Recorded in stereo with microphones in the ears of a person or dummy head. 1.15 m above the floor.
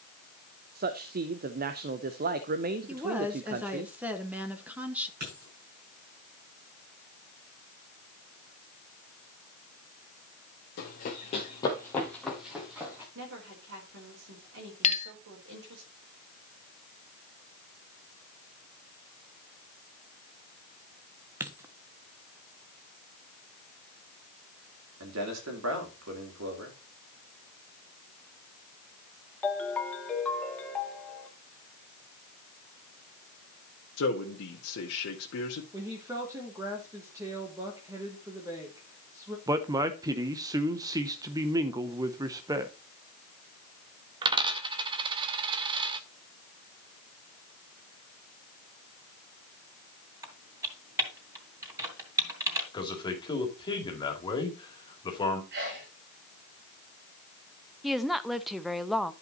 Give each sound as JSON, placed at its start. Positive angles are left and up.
{"t": 0.8, "sound": "a man speaking", "side_deg": -50, "distance_m": 0.5}
{"t": 2.9, "sound": "a woman speaking", "side_deg": -5, "distance_m": 1.0}
{"t": 5.2, "sound": "a dropped coin", "side_deg": -55, "distance_m": 6.0}
{"t": 10.8, "sound": "running footsteps", "side_deg": 50, "distance_m": 1.8}
{"t": 13.2, "sound": "a woman speaking", "side_deg": -65, "distance_m": 4.0}
{"t": 14.8, "sound": "a clink", "side_deg": 40, "distance_m": 0.7}
{"t": 21.4, "sound": "a dropped coin", "side_deg": -20, "distance_m": 0.6}
{"t": 25.0, "sound": "a man speaking", "side_deg": -75, "distance_m": 3.5}
{"t": 29.4, "sound": "a ringtone", "side_deg": 10, "distance_m": 1.5}
{"t": 34.0, "sound": "a man speaking", "side_deg": 80, "distance_m": 1.8}
{"t": 35.7, "sound": "a woman speaking", "side_deg": -20, "distance_m": 1.6}
{"t": 39.5, "sound": "a man speaking", "side_deg": -20, "distance_m": 0.7}
{"t": 44.2, "sound": "a dropped coin", "side_deg": -25, "distance_m": 0.6}
{"t": 50.2, "sound": "typing on a keyboard", "side_deg": -15, "distance_m": 2.5}
{"t": 52.7, "sound": "a man speaking", "side_deg": 20, "distance_m": 2.5}
{"t": 55.5, "sound": "a sneeze", "side_deg": -55, "distance_m": 1.4}
{"t": 57.8, "sound": "a woman speaking", "side_deg": -5, "distance_m": 0.7}